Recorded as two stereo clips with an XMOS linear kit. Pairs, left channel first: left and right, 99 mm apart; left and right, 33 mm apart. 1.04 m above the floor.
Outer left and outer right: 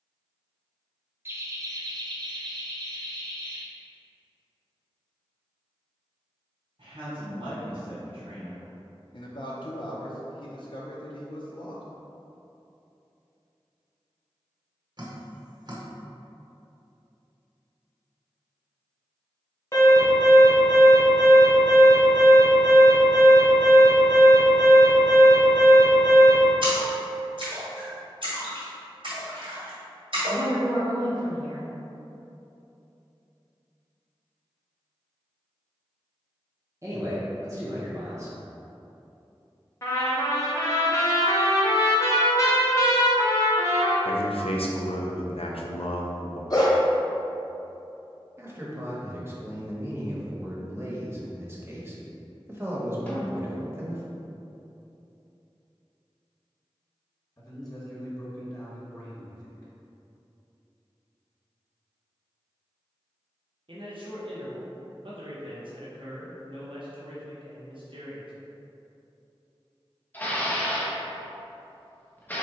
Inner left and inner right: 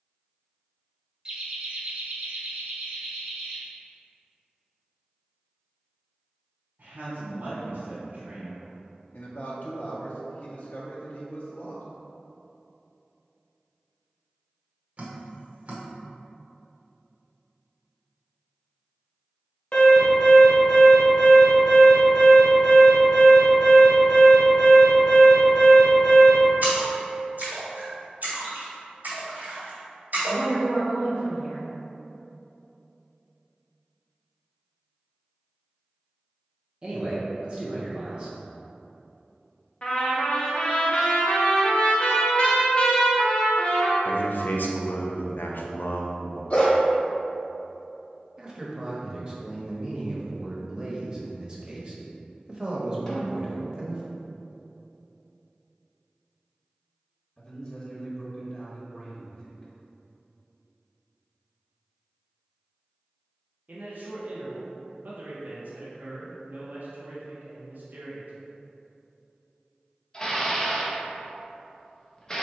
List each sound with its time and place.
1.2 s laughter: 25° right (ahead or behind), 0.9 m; by 3.6 s 35° right (ahead or behind), 1.4 m
6.8 s a woman speaking: 60° right (ahead or behind), 1.2 m
9.1 s a man speaking: 55° left (ahead or behind), 0.5 m
15.0 s dripping: 45° right (ahead or behind), 0.9 m
19.7 s an alarm: 30° left (ahead or behind), 1.9 m
26.6 s a splash: 60° right (ahead or behind), 1.8 m
30.2 s a woman speaking: 55° right (ahead or behind), 1.4 m
36.8 s a man speaking: 30° right (ahead or behind), 1.0 m
39.8 s a trumpet: 30° left (ahead or behind), 0.9 m
44.0 s a man speaking: 75° left (ahead or behind), 0.6 m
46.5 s a dog barking: 40° left (ahead or behind), 1.0 m
48.4 s a man speaking: 25° right (ahead or behind), 0.9 m
53.1 s a snare drum: 15° left (ahead or behind), 1.0 m
57.4 s a man speaking: 25° left (ahead or behind), 0.9 m
63.7 s a man speaking: 60° right (ahead or behind), 1.1 m
70.1 s dishes clattering: 20° left (ahead or behind), 0.7 m